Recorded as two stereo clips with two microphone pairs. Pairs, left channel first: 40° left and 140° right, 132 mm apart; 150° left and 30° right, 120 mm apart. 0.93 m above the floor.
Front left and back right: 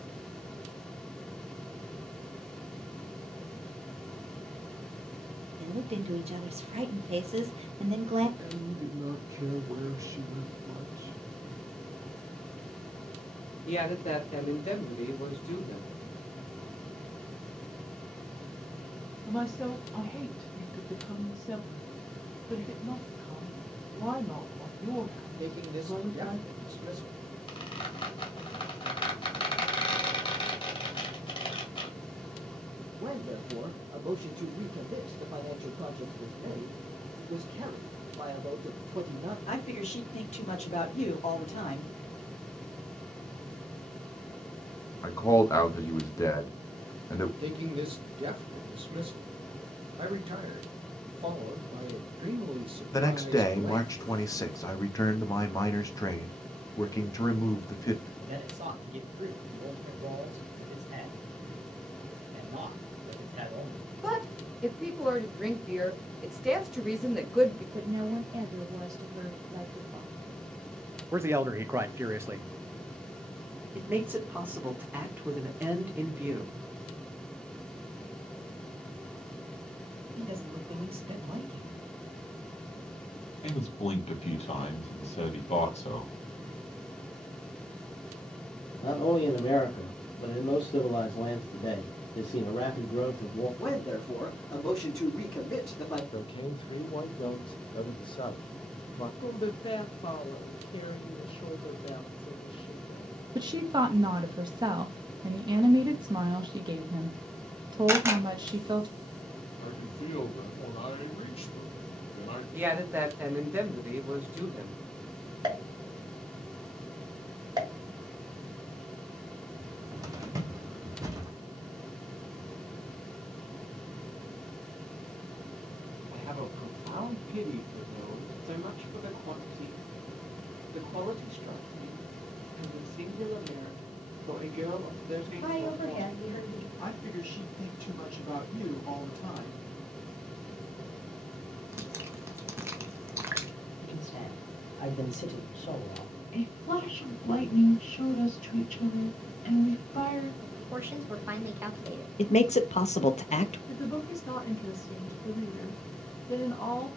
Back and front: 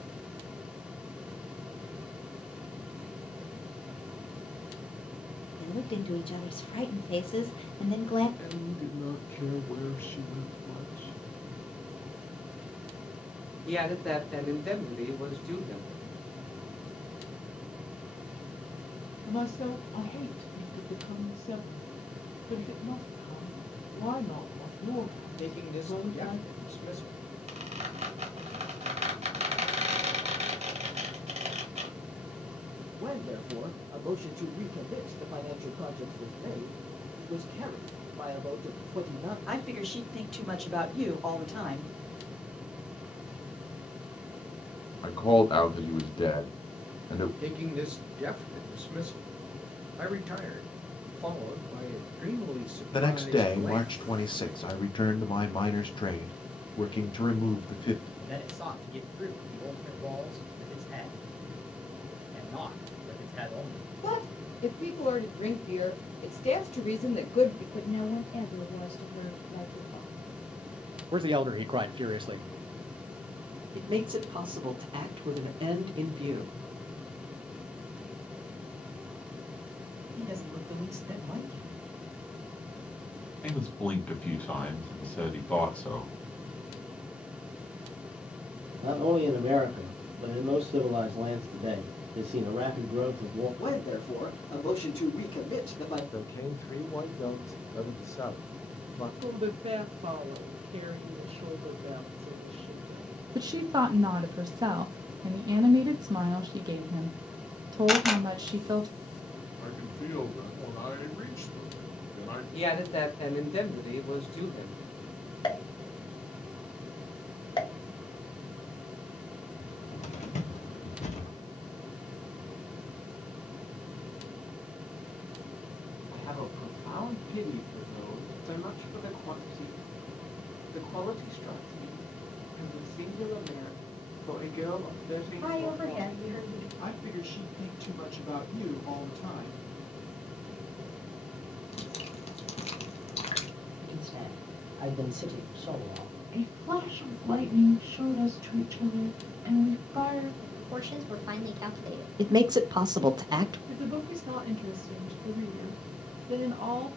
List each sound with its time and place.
5.6 s a woman speaking: 175° right, 0.9 m
8.4 s a woman speaking: 165° right, 0.8 m
13.7 s a man speaking: 60° left, 1.7 m
19.3 s a woman speaking: 125° left, 1.0 m
25.4 s a man speaking: 160° left, 1.2 m
27.5 s a squeak: 5° right, 1.2 m
33.0 s a man speaking: 90° right, 0.8 m
39.5 s a man speaking: 60° left, 1.8 m
45.0 s a man speaking: 105° left, 0.8 m
47.4 s a man speaking: 105° right, 1.2 m
52.9 s a man speaking: 105° left, 0.8 m
58.2 s a man speaking: 115° right, 1.4 m
64.0 s a woman speaking: 135° left, 1.2 m
67.7 s a woman speaking: 160° left, 0.6 m
71.1 s a man speaking: 65° right, 0.6 m
73.8 s a man speaking: 65° right, 1.2 m
80.2 s a man speaking: 95° right, 1.6 m
83.4 s a man speaking: 70° left, 1.4 m
88.8 s a man speaking: 5° left, 1.0 m
93.6 s a man speaking: 105° left, 1.8 m
96.1 s a man speaking: 85° left, 0.7 m
99.2 s a woman speaking: straight ahead, 0.6 m
103.3 s a woman speaking: 80° right, 0.9 m
107.9 s a camera shutter: 110° right, 0.7 m
109.6 s a man speaking: 80° left, 1.4 m
112.5 s a man speaking: 150° left, 1.3 m
115.4 s a pop: straight behind, 0.8 m
119.6 s a cupboard door: 155° left, 1.0 m
126.1 s a man speaking: 160° right, 2.5 m
128.4 s a woman speaking: 155° right, 1.5 m
135.4 s a woman speaking: 55° left, 2 m
136.8 s a man speaking: 115° left, 2.5 m
141.7 s dripping: 150° left, 0.6 m
143.8 s a man speaking: 20° left, 1.6 m
146.3 s a woman speaking: 35° left, 2.5 m
150.4 s a woman speaking: 70° right, 1.0 m
152.2 s a man speaking: 20° left, 0.6 m
153.7 s a woman speaking: 15° right, 0.8 m